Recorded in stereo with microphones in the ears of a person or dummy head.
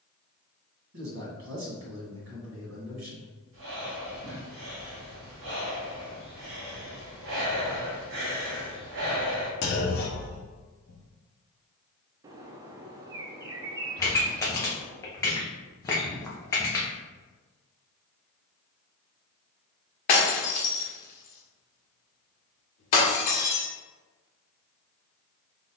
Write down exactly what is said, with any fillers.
It is not pleasant to live in the company of a notion.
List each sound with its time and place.
0.9 s a man speaking: 80° right, 2 m
3.5 s breathing: 65° right (ahead or behind), 1.4 m
9.6 s a clunk: 60° left (ahead or behind), 1.0 m
12.2 s a bird: 20° right (ahead or behind), 0.5 m
14.0 s a pop: 20° left (ahead or behind), 1.0 m
20.1 s breaking glass: 35° left (ahead or behind), 1.1 m